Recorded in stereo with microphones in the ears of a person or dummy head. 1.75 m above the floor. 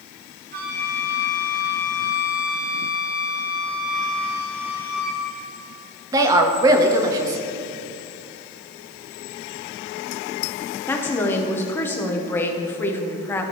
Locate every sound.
0.5 s a flute: 55° right (ahead or behind), 1.8 m
6.1 s a woman speaking: 20° right (ahead or behind), 0.6 m
10.9 s a woman speaking: 10° left (ahead or behind), 0.8 m